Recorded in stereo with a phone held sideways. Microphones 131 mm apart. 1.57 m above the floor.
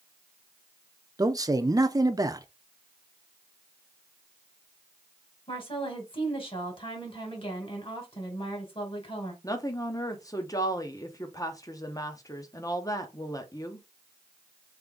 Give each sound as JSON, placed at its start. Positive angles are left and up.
{"t": 1.2, "sound": "a man speaking", "side_deg": -30, "distance_m": 0.6}
{"t": 5.5, "sound": "a woman speaking", "side_deg": 45, "distance_m": 2.0}
{"t": 9.4, "sound": "a woman speaking", "side_deg": 25, "distance_m": 1.0}